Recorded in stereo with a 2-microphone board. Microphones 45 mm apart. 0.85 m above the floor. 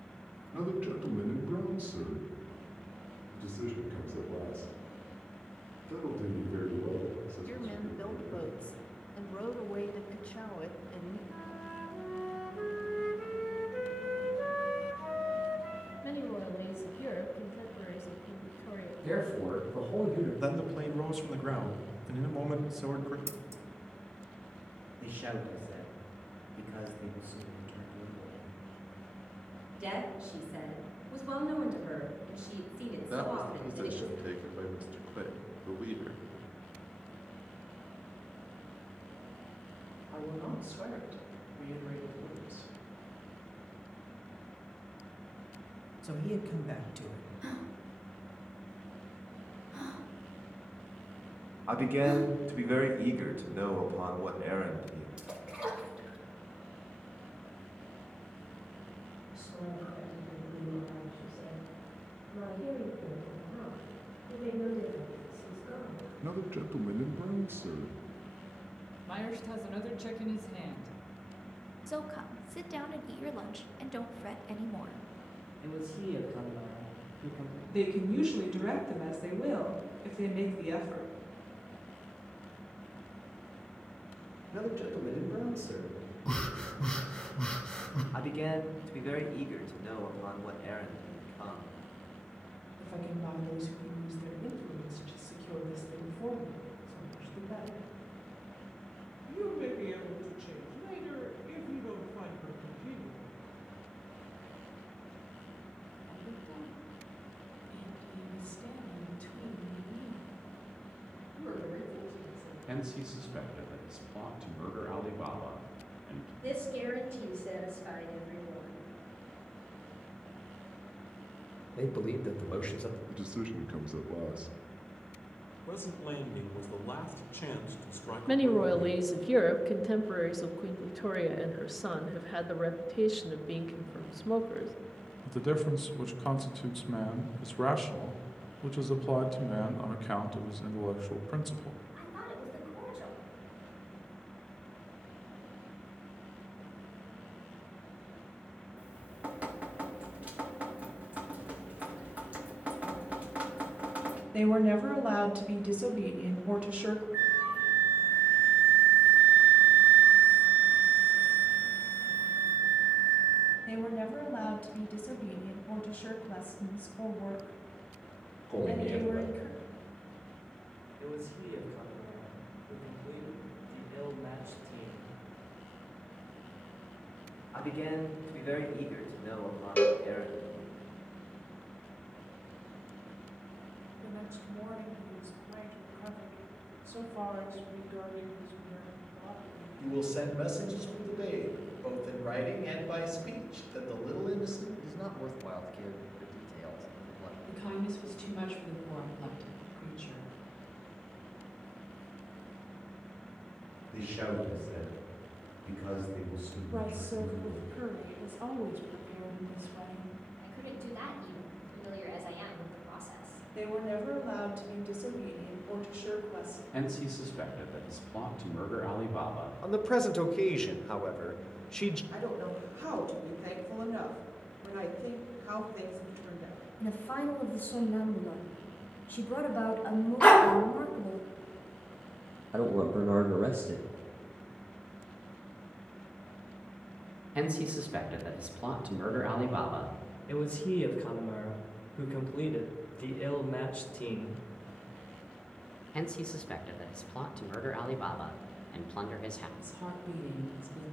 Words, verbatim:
Now the gentleman in brown, sir. Decision comes at last. That'll do you very well, says Your men built boats and rowed away to Kachowit and many royal ladies of Europe, contemporaries of King Victoria. Therefore, the whole unit. Then the plane rose from the ground, and in a moment, so it grew. They shouted, I said, because they would soon return to England. Death, she said, was well known to her, and she had seen it that so often. That was the position taken by Mister Clay, the leader. I will not swear it, reiterated Williams. So he had come back to it. I began to be very eager to know upon what errand he had. Another gentleman in brown, sir. Myers has another check in his hand. So come, sit down and eat your lunch, and don't fret any more. It was he of Dunbar who complained. They can usually direct them as they will, if they make the effort. Another gentleman in brown, sir. I began to be very eager to know upon what errand he had come. If I can buy those who can use their influence to secure this thing for me, so much the better. You may be able to change later if you don't find her continuing. Everything. And he was standing between me and me. You are very fortunate. Hence he suspected that his plot to murder Ali Baba and this guarantee satisfied everyone. They believed that the motions of the decision comes at last. Present landing was the last chance to strike. Many royal ladies of Europe, contemporaries of Queen Victoria and her son, have had the reputation of being confirmed smokers. But the difference which constitutes man is rational, which is applied to man on account of his intellectual principle. I thought it was the cordial. They were never allowed to be disobedient or to shirk. They were never allowed to be disobedient or to shirk lessons or work. Holy and they were encouraged. It was he of Conrad who completed the ill-matched team. I began to be very eager to know upon what errand. The next morning he was quite recovered, so far as regarding his wearing body. You will send messages from the babe, both in writing and by speech, that the little innocent. It is not worthwhile to give the details of the blood. The kindness was too much for the poor neglected creature. They shouted, I said, because they will soon. Rice served with curry is always prepared in this way. I couldn't do that even, familiar as I am with the process. They were never allowed to be disobedient or to shirk lessons. Hence he suspected that his plot to murder Ali Baba. On the present occasion, however, she... I don't know how to be thankful enough when I think how things have turned out. In the final of the Somnambula, she brought about a most remarkable... I don't want Bernard arrested. Hence he suspected that his plot to murder Ali Baba. It was he of Connemara who completed the ill-matched team. Hence he suspected that his plot to murder Ali Baba and plunder his house. Heart beating.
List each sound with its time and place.
0.5 s a man speaking: 35° right (ahead or behind), 2 m
3.3 s a man speaking: 65° right (ahead or behind), 3 m
7.5 s a woman speaking: 25° left (ahead or behind), 0.6 m
11.3 s a flute: 10° right (ahead or behind), 0.8 m
16.0 s a woman speaking: 55° left (ahead or behind), 0.9 m
19.0 s a man speaking: 25° right (ahead or behind), 3.5 m
20.4 s a man speaking: 5° right (ahead or behind), 1.0 m
23.3 s scissors: 75° right (ahead or behind), 0.5 m
25.0 s a man speaking: 45° right (ahead or behind), 1.5 m
29.8 s a woman speaking: 25° right (ahead or behind), 3.5 m
33.1 s a man speaking: 30° right (ahead or behind), 0.9 m
40.1 s a woman speaking: 35° right (ahead or behind), 2 m
46.0 s a man speaking: 5° left (ahead or behind), 0.9 m
47.4 s a gasp: 20° right (ahead or behind), 2.5 m
51.7 s a man speaking: 45° right (ahead or behind), 1.1 m
55.2 s a splash: 25° right (ahead or behind), 1.8 m
59.3 s a woman speaking: 20° right (ahead or behind), 3 m
66.2 s a man speaking: 55° right (ahead or behind), 0.5 m
69.1 s a man speaking: 5° right (ahead or behind), 1.2 m
71.9 s a woman speaking: 5° left (ahead or behind), 0.6 m
75.6 s a man speaking: 25° right (ahead or behind), 0.8 m
77.7 s a woman speaking: 15° right (ahead or behind), 1.2 m
84.5 s a man speaking: 75° right (ahead or behind), 2.5 m
86.2 s breathing: 10° left (ahead or behind), 1.1 m
88.1 s a man speaking: 20° left (ahead or behind), 0.7 m
92.8 s a woman speaking: 15° right (ahead or behind), 1.7 m
99.3 s a woman speaking: 15° right (ahead or behind), 0.9 m
106.1 s a woman speaking: 25° left (ahead or behind), 1.6 m
111.3 s a woman speaking: 75° right (ahead or behind), 3 m
112.7 s a man speaking: 15° right (ahead or behind), 0.8 m
116.4 s a woman speaking: 60° right (ahead or behind), 3 m
121.8 s a man speaking: 25° left (ahead or behind), 0.8 m
123.1 s a man speaking: 20° right (ahead or behind), 0.5 m
125.7 s a man speaking: 50° left (ahead or behind), 0.8 m
128.3 s a woman speaking: centre (ahead or behind), 0.6 m
135.2 s a man speaking: 5° left (ahead or behind), 0.6 m
141.9 s a woman speaking: 25° right (ahead or behind), 3 m
148.8 s dripping: 30° right (ahead or behind), 0.8 m
154.3 s a woman speaking: 30° right (ahead or behind), 1.2 m
157.1 s a flute: 60° right (ahead or behind), 0.9 m
163.7 s a woman speaking: 30° left (ahead or behind), 0.9 m
168.5 s a man speaking: 15° right (ahead or behind), 2 m
171.0 s a man speaking: 60° right (ahead or behind), 1.9 m
177.5 s a man speaking: 45° left (ahead or behind), 1.3 m
179.8 s a cowbell: 30° left (ahead or behind), 0.6 m
184.0 s a woman speaking: 70° right (ahead or behind), 2 m
189.8 s a man speaking: 15° right (ahead or behind), 2.5 m
194.8 s a man speaking: 5° left (ahead or behind), 0.9 m
197.5 s a woman speaking: 20° left (ahead or behind), 1.7 m
203.9 s a man speaking: 40° right (ahead or behind), 3 m
206.7 s a woman speaking: 45° right (ahead or behind), 0.8 m
210.4 s a woman speaking: 65° right (ahead or behind), 2.5 m
213.6 s a woman speaking: 40° right (ahead or behind), 3 m
216.7 s a man speaking: 10° left (ahead or behind), 1.0 m
219.6 s a man speaking: 10° left (ahead or behind), 0.7 m
222.1 s a woman speaking: 75° right (ahead or behind), 1.6 m
226.8 s a woman speaking: 40° left (ahead or behind), 1.2 m
230.2 s a dog barking: 20° left (ahead or behind), 2 m
232.5 s a man speaking: 50° right (ahead or behind), 0.5 m
237.3 s a man speaking: 30° right (ahead or behind), 1.1 m
240.3 s a man speaking: 25° left (ahead or behind), 0.9 m
245.9 s a man speaking: 20° left (ahead or behind), 0.7 m
249.6 s a woman speaking: 45° right (ahead or behind), 1.5 m